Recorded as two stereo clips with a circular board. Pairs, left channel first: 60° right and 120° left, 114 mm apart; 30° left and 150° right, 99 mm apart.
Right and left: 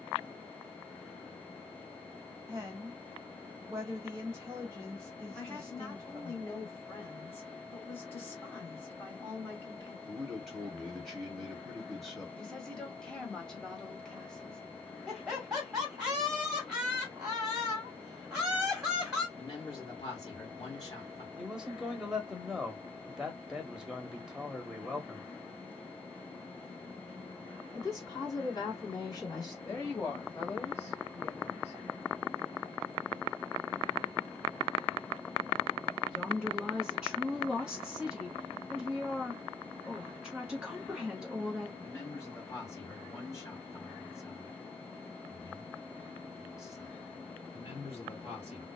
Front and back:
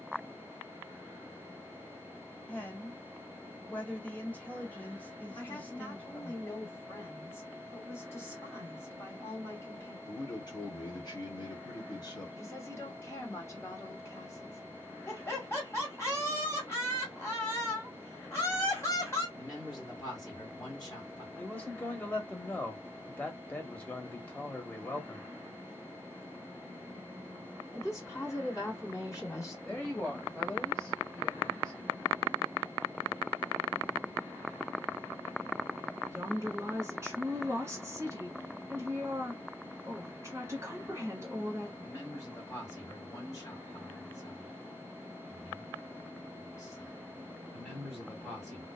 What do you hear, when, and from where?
2.5 s a woman speaking: 85° left, 1.3 m
5.3 s a woman speaking: 5° right, 1.7 m
10.1 s a man speaking: 30° left, 1.7 m
12.4 s a woman speaking: 20° left, 1.3 m
15.1 s laughter: 35° left, 1.7 m
19.4 s a man speaking: 15° right, 2.5 m
21.4 s a man speaking: 50° left, 0.9 m
27.7 s a woman speaking: 20° right, 1.9 m
29.6 s a woman speaking: 35° right, 1.0 m
36.1 s a woman speaking: 165° right, 1.2 m
41.8 s a man speaking: 10° right, 2 m
47.5 s a man speaking: 55° right, 1.9 m